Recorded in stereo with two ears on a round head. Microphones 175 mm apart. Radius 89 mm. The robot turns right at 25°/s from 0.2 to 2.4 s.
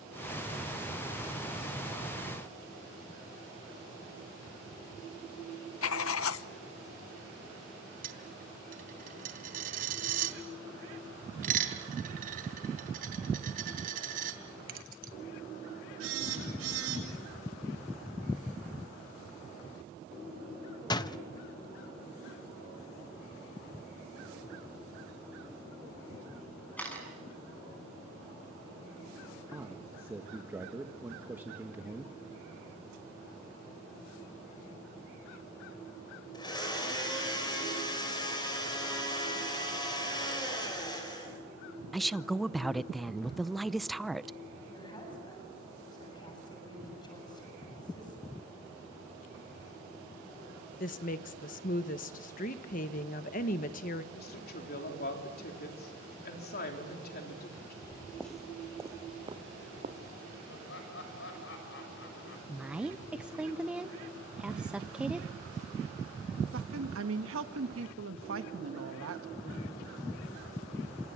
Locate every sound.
5.8 s writing: 75° left (ahead or behind), 0.8 m
8.0 s a dropped coin: 45° right (ahead or behind), 3 m
14.7 s keys jangling: 45° right (ahead or behind), 1.3 m
16.0 s a phone buzzing: 85° right, 8 m
20.9 s a door slam: 20° left (ahead or behind), 0.6 m
26.8 s a camera shutter: 10° left (ahead or behind), 7.5 m
29.5 s a man speaking: 10° right (ahead or behind), 1.4 m
36.3 s a blender: 25° left (ahead or behind), 6 m
41.9 s a woman speaking: centre (ahead or behind), 0.6 m
44.7 s a woman speaking: 20° left (ahead or behind), 8 m
50.8 s a woman speaking: 40° left (ahead or behind), 1.1 m
54.1 s a woman speaking: 55° left (ahead or behind), 3.5 m
57.8 s footsteps: 15° left (ahead or behind), 1.5 m; by 60.4 s 45° right (ahead or behind), 2.5 m
60.5 s laughter: 70° left (ahead or behind), 6.5 m
62.5 s a woman speaking: 5° right (ahead or behind), 0.8 m
66.5 s a woman speaking: 70° right (ahead or behind), 1.4 m